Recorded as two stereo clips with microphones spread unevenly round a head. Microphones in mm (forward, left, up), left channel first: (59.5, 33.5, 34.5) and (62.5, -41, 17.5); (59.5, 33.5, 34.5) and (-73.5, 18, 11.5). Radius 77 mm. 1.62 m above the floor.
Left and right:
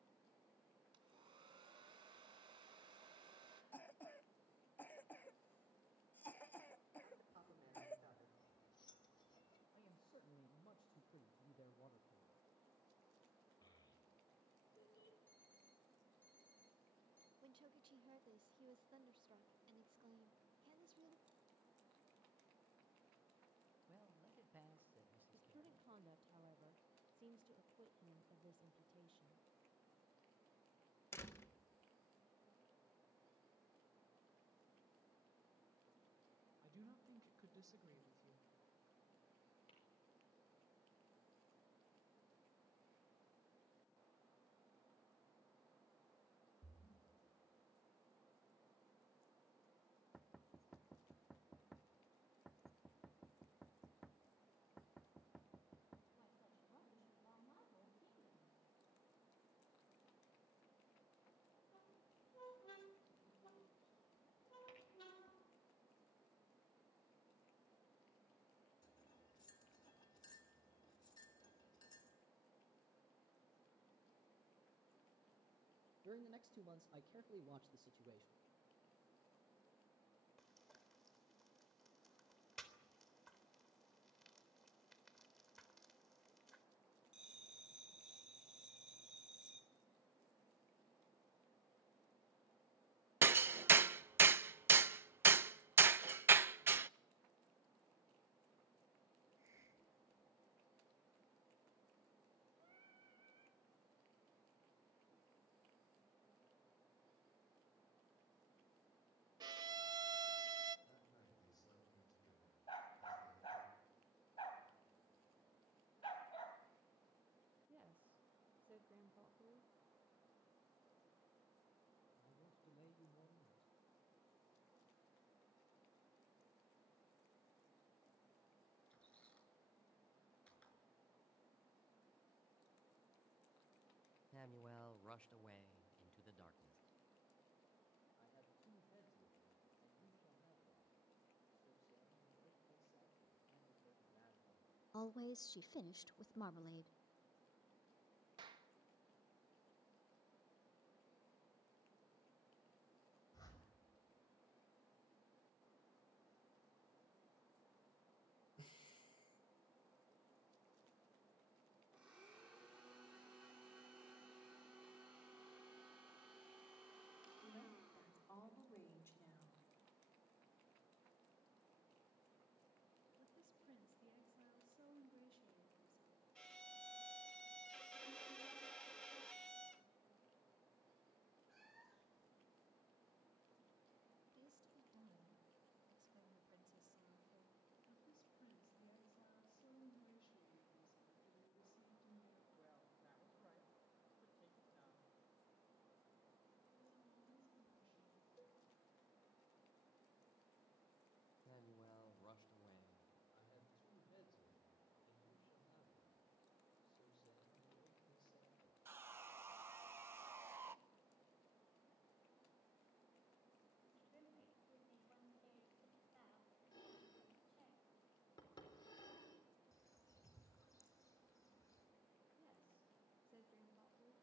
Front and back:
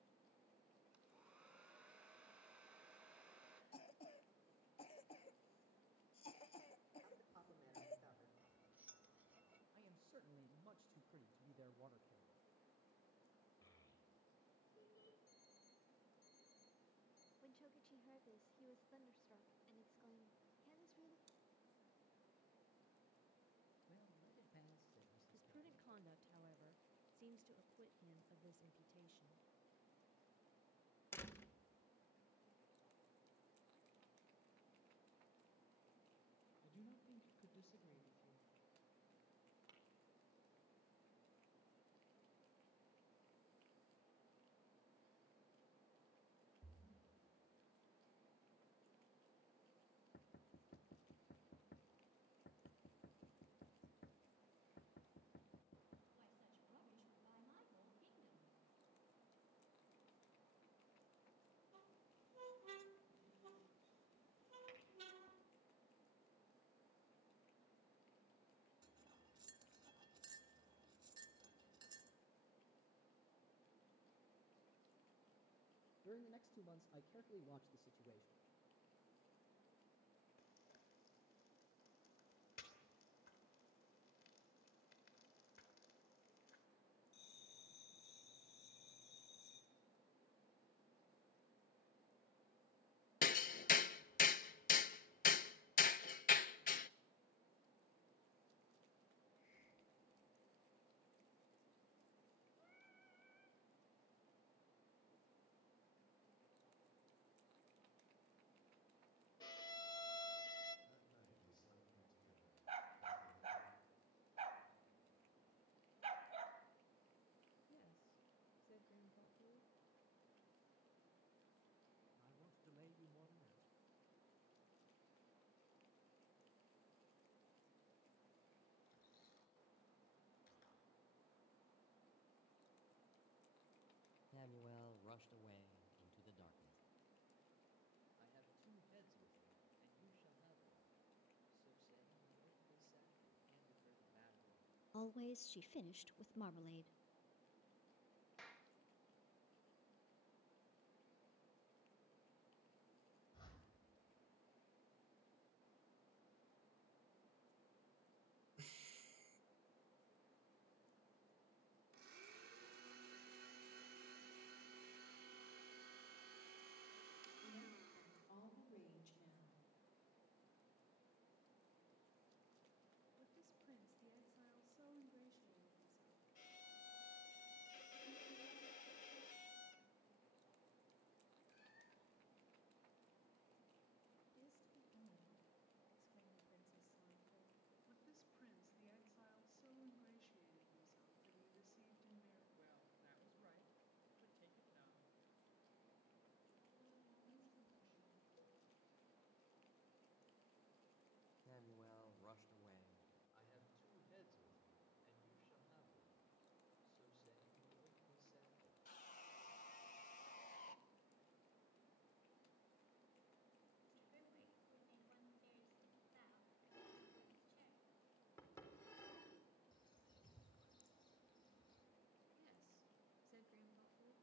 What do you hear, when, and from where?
0.9 s a hair dryer: 85° right, 3 m
3.7 s a cough: 40° left, 0.6 m
7.0 s a man speaking: 105° right, 5.5 m
8.4 s cutlery clinking: 105° left, 1.4 m
9.7 s a man speaking: 135° left, 1.1 m
13.6 s a child speaking: 70° left, 5 m
15.3 s an alarm clock: 35° left, 5 m
17.4 s a woman speaking: 75° right, 0.6 m
21.3 s chewing: 175° right, 1.7 m
23.9 s a man speaking: 25° right, 1.7 m
25.3 s a woman speaking: 135° right, 0.6 m
31.1 s a door slam: 65° left, 0.9 m
36.6 s a woman speaking: 45° right, 2 m
39.7 s tapping: 125° left, 5 m
46.6 s a splash: 80° left, 2.5 m
50.1 s knocking: 10° left, 0.7 m
56.1 s a woman speaking: 160° left, 4 m
61.7 s a squeak: 145° left, 1.6 m
64.7 s tapping: 130° right, 9.5 m
68.8 s cutlery clinking: 125° left, 1.6 m
76.0 s a man speaking: 65° right, 0.8 m
80.4 s frying: 10° left, 3.5 m
87.1 s a bell: 5° right, 5.5 m
93.2 s hammering: 25° right, 0.5 m
99.4 s a hiss: 40° right, 2.5 m
102.6 s singing: 85° right, 6.5 m
109.4 s a violin: 55° right, 0.8 m
110.9 s a man speaking: 65° left, 9.5 m
112.7 s a dog barking: 140° left, 3.5 m
117.7 s a woman speaking: 15° right, 0.8 m
122.2 s a man speaking: 115° left, 1.4 m
128.9 s a squeak: 20° left, 7.5 m
134.3 s a man speaking: 30° left, 0.7 m
138.2 s a man speaking: 160° left, 2 m
144.9 s a woman speaking: 50° left, 0.5 m
148.4 s a clap: 80° right, 2.5 m
153.3 s a whoosh: 60° left, 6 m
158.6 s breathing: 145° left, 1.0 m
161.9 s a blender: 175° right, 4 m
167.4 s a woman speaking: 35° left, 5.5 m
173.2 s a woman speaking: 105° right, 3 m
176.3 s a violin: 20° left, 1.8 m
181.5 s a cat meowing: straight ahead, 7 m
184.3 s a woman speaking: 60° right, 3 m
187.9 s a woman speaking: 95° left, 4 m
192.6 s a woman speaking: straight behind, 3.5 m
196.7 s a woman speaking: 110° right, 8 m
198.4 s a cowbell: 5° left, 1.2 m
201.4 s a man speaking: 75° left, 1.6 m
203.3 s a man speaking: 90° left, 5 m
208.8 s sawing: 25° right, 1.0 m
213.8 s a woman speaking: straight behind, 7.5 m
216.7 s dishes clattering: 75° left, 4 m
219.7 s a bird: 55° left, 4 m
222.4 s a woman speaking: 165° right, 3 m